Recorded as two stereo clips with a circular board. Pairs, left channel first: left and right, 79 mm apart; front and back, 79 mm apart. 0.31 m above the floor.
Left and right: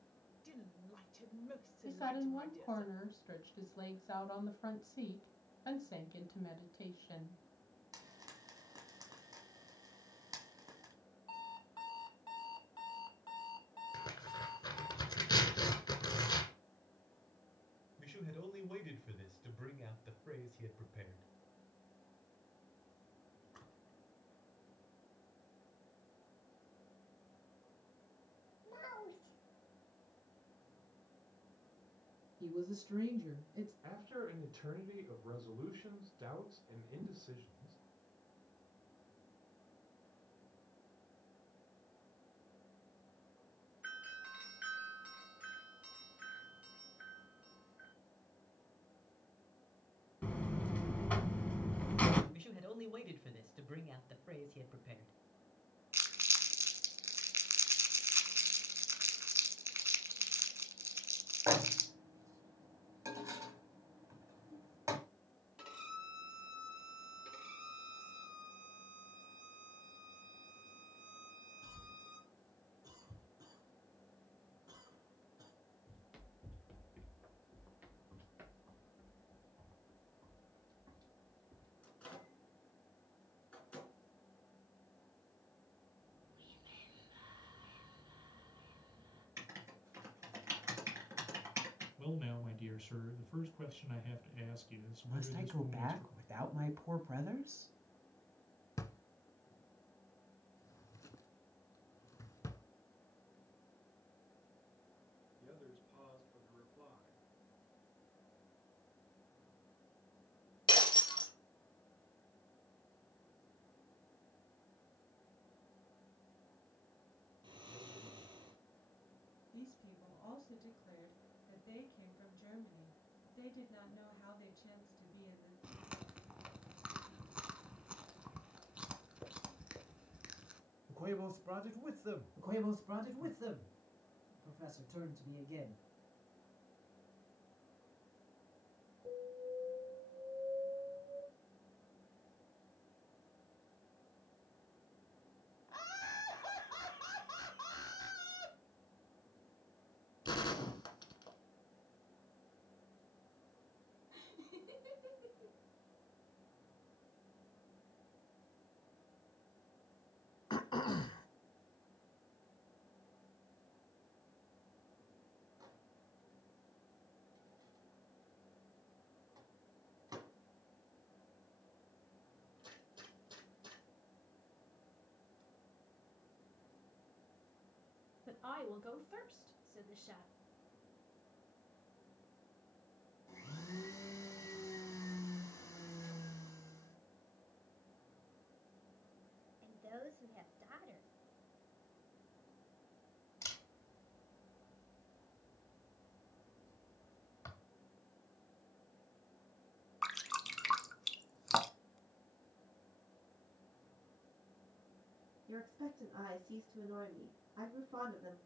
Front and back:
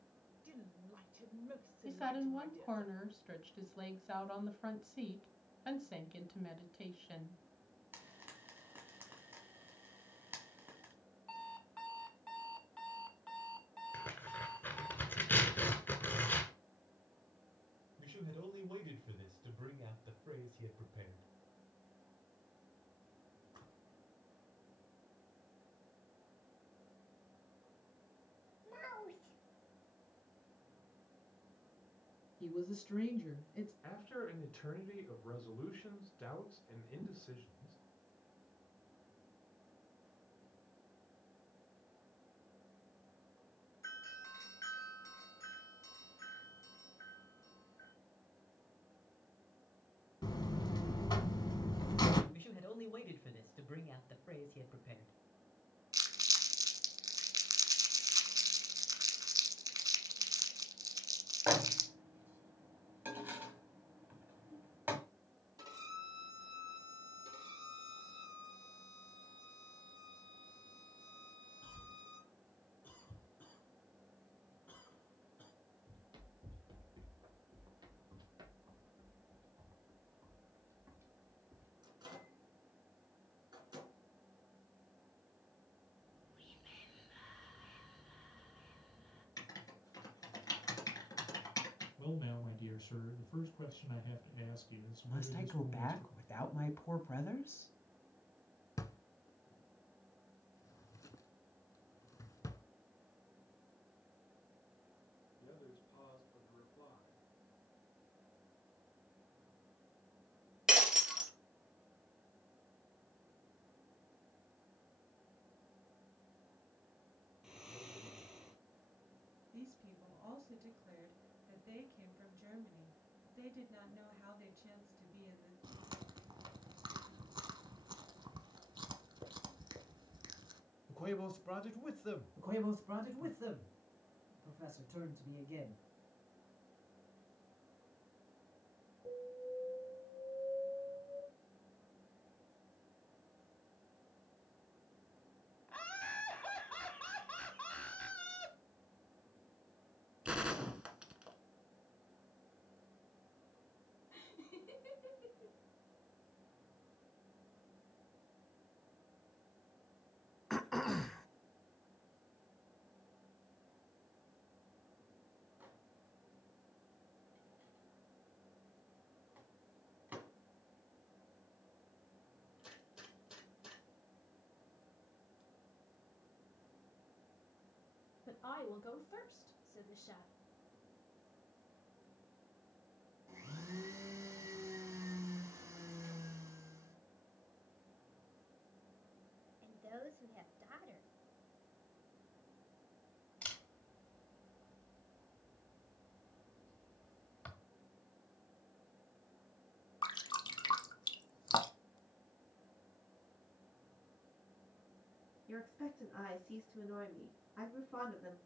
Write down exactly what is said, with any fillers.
He sat in one corner, stretched his legs out on the front seat, and sank into meditation. Mishu had only waited for this to bring out the phrase he had prepared. Mouse! He was a stranger. It's after an eternity of resolutions, doubts, and indecisions. Mishu had only waited for this to bring out the phrase he had prepared. Well now, my dear sir, the first question I have to ask is... Must I go back to... without my poor brothers? The others paused for the reply. These people also declared that they came from Germany. They did not know how they chanced to be in the... The Quabos brought it with them. The Quabos brought it with them. The professor turned to me again. But I will go first, said the chef. And those who have daughters. Your expectant eyes ceased to annoy me. I grew fond of them.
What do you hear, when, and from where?
0.4 s a woman speaking: 170° left, 0.9 m
1.9 s a woman speaking: 100° left, 1.7 m
7.9 s frying: 120° right, 2 m
11.3 s an alarm clock: 80° left, 1.2 m
13.9 s tearing paper: 65° left, 1.6 m
18.0 s a man speaking: 175° right, 4 m
23.4 s a splash: 175° right, 4.5 m
28.6 s a child speaking: 90° left, 1.3 m
32.4 s a woman speaking: 75° right, 2.5 m
33.8 s a man speaking: 70° right, 4 m
37.0 s a thud: 80° right, 1.5 m
43.8 s a doorbell: 20° right, 2.5 m
50.2 s a buzzer: 20° left, 1.0 m
52.3 s a man speaking: 30° right, 1.7 m
55.9 s crumpling: 145° right, 0.9 m
61.5 s a microwave: 120° right, 1.8 m
65.6 s a violin: 165° right, 2.5 m
67.2 s a violin: 160° right, 2 m
71.6 s a cough: 65° right, 2.5 m
75.9 s running footsteps: straight behind, 3 m; by 81.7 s 115° right, 3 m
81.8 s a microwave: 165° left, 3 m
86.0 s whispering: 85° right, 3 m
89.4 s writing: 40° right, 2.5 m
92.0 s a man speaking: 5° right, 3 m
95.0 s a woman speaking: 45° right, 1.6 m
98.8 s a drawer: 45° left, 0.7 m
105.4 s a man speaking: 20° right, 3 m
110.7 s breaking glass: 100° left, 1.4 m
117.4 s snoring: 95° right, 1.5 m
119.5 s a woman speaking: 130° left, 3.5 m
125.6 s chewing: 165° right, 0.7 m
130.9 s a man speaking: 75° right, 1.1 m
132.4 s a man speaking: 130° right, 2.5 m
139.1 s an alarm: 125° right, 1.5 m
145.7 s laughter: 70° left, 1.6 m
150.2 s a gunshot: 105° left, 1.1 m
154.1 s laughter: 60° right, 3 m
160.5 s throat clearing: 90° left, 0.5 m
165.6 s a microwave: 115° right, 1.9 m
172.6 s a gunshot: 95° right, 3.5 m
178.3 s a woman speaking: 20° right, 1.2 m
183.3 s a blender: 135° left, 1.2 m
189.6 s a woman speaking: 130° right, 1.2 m
193.4 s a camera shutter: 65° left, 1.7 m
200.0 s dripping: 5° left, 0.7 m
205.5 s a woman speaking: 95° right, 3 m